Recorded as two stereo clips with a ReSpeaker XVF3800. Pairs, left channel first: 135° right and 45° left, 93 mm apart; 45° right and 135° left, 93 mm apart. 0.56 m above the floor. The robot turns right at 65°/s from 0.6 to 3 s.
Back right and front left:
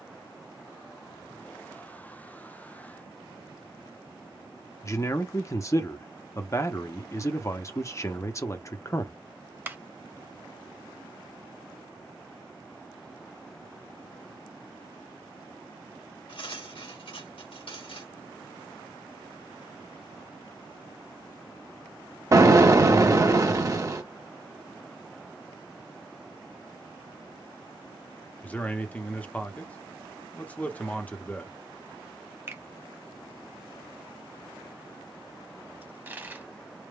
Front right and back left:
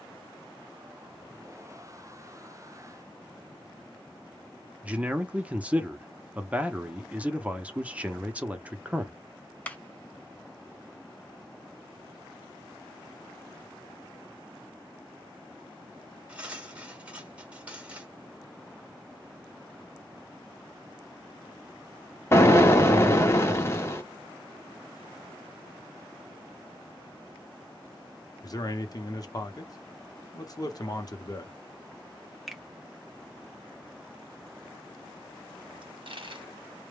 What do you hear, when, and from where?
4.8 s a man speaking: 160° right, 0.7 m
9.7 s a clap: 10° left, 0.7 m
16.3 s cutlery clinking: 145° right, 1.4 m
22.3 s an explosion: 5° left, 0.9 m
28.4 s a man speaking: 70° right, 0.8 m
32.5 s a finger snap: 45° left, 0.7 m
35.8 s a dropped coin: 110° left, 0.9 m